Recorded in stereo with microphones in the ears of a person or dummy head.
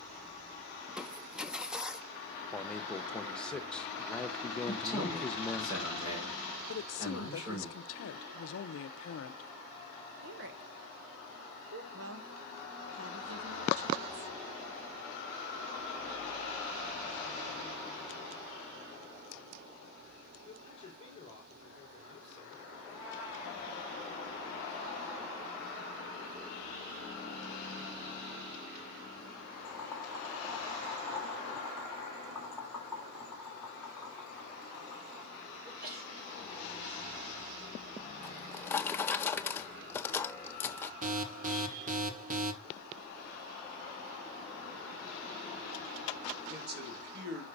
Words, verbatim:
On April twenty-sixth, Ralph began to meet his men. But it seemed that his content was only apparent. Eric. Well, have you given it a chance? It appeared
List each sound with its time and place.
0.9 s crushing: centre (ahead or behind), 0.6 m
2.5 s a man speaking: 5° left (ahead or behind), 0.8 m
4.7 s a man speaking: 20° right (ahead or behind), 5.5 m
6.7 s a woman speaking: 75° left (ahead or behind), 0.7 m
10.2 s a woman speaking: 60° right (ahead or behind), 1.0 m
11.9 s a woman speaking: 75° right (ahead or behind), 0.8 m
20.4 s a man speaking: 30° left (ahead or behind), 5 m
22.8 s a cat meowing: 10° right (ahead or behind), 2.5 m
29.6 s boiling: centre (ahead or behind), 4.5 m
35.6 s a sneeze: 50° right (ahead or behind), 3 m
38.2 s a drawer: 20° left (ahead or behind), 0.6 m
41.0 s an alarm: 50° right (ahead or behind), 1.3 m
46.5 s a man speaking: 55° right (ahead or behind), 3 m